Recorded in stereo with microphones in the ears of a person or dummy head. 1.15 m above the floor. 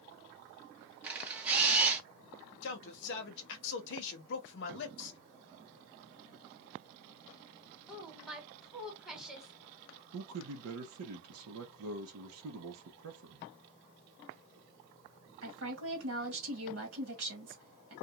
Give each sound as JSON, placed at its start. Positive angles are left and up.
{"t": 1.0, "sound": "a camera shutter", "side_deg": -10, "distance_m": 0.7}
{"t": 2.6, "sound": "a man speaking", "side_deg": 65, "distance_m": 0.8}
{"t": 7.9, "sound": "a woman speaking", "side_deg": 0, "distance_m": 1.2}
{"t": 10.1, "sound": "a man speaking", "side_deg": -80, "distance_m": 0.6}
{"t": 15.4, "sound": "a woman speaking", "side_deg": -80, "distance_m": 1.5}